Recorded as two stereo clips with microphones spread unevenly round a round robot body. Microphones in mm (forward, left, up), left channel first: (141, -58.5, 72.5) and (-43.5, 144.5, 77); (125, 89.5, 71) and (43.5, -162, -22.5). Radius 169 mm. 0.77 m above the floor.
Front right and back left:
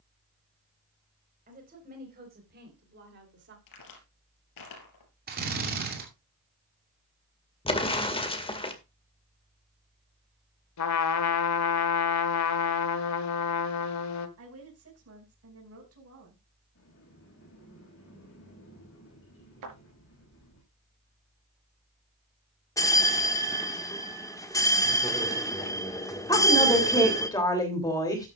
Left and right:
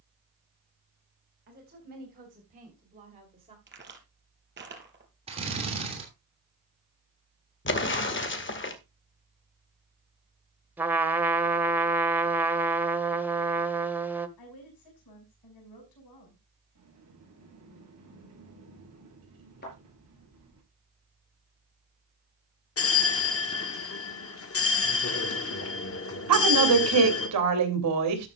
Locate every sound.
1.5 s a woman speaking: 165° right, 4.5 m; by 3.6 s 175° right, 3 m
3.7 s a crack: 55° right, 3.5 m
5.3 s a drill: 170° right, 2.5 m
7.7 s an explosion: 25° left, 2 m
10.8 s a trumpet: 20° right, 1.3 m
14.4 s a woman speaking: 100° left, 6 m
16.8 s a sliding door: 95° right, 6 m
19.6 s a thud: 135° left, 4.5 m
22.8 s a bell: 30° left, 1.8 m
26.3 s a woman speaking: 125° right, 3 m